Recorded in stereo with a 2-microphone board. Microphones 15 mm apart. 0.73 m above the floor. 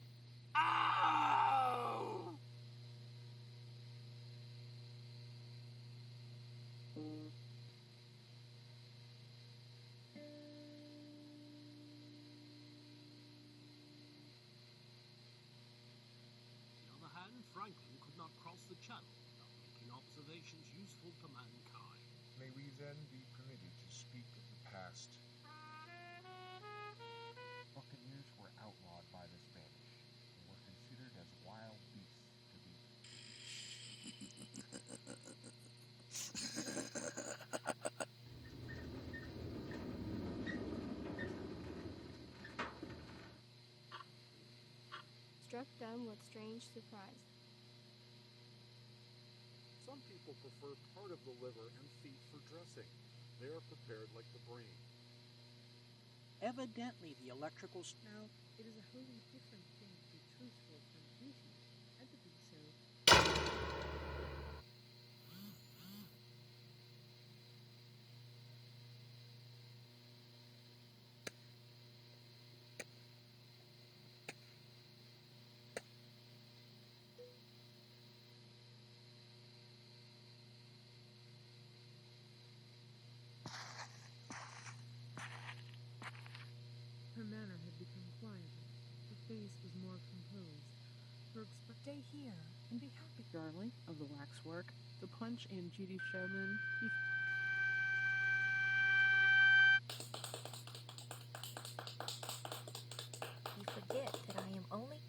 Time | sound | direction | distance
0.5 | a scream | centre (ahead or behind) | ?
7.0 | a piano | 35° left (ahead or behind) | ?
10.2 | a guitar | 30° left (ahead or behind) | ?
16.8 | a man speaking | 60° right (ahead or behind) | ?
22.4 | a man speaking | 80° left | ?
25.4 | a trumpet | 15° left (ahead or behind) | ?
27.7 | a man speaking | 20° right (ahead or behind) | ?
33.0 | laughter | 45° right (ahead or behind) | ?
38.3 | a sliding door | 60° left (ahead or behind) | ?
43.9 | ticking | 30° left (ahead or behind) | ?
45.4 | a woman speaking | 15° left (ahead or behind) | ?
49.8 | a man speaking | 5° right (ahead or behind) | ?
56.4 | a man speaking | 45° left (ahead or behind) | ?
58.0 | a woman speaking | 45° right (ahead or behind) | ?
63.1 | a door slam | 75° left (ahead or behind) | ?
65.1 | a phone buzzing | 15° right (ahead or behind) | ?
71.3 | hammering | 35° right (ahead or behind) | ?
77.2 | a cowbell | 75° right (ahead or behind) | ?
83.5 | footsteps | 65° left (ahead or behind) | ?
87.2 | a woman speaking | 5° left (ahead or behind) | ?
91.8 | a woman speaking | 10° left (ahead or behind) | ?
93.3 | a woman speaking | 40° right (ahead or behind) | ?
96.0 | a flute | 60° right (ahead or behind) | ?
99.9 | a clap | 35° right (ahead or behind) | ?
103.6 | a woman speaking | 20° right (ahead or behind) | ?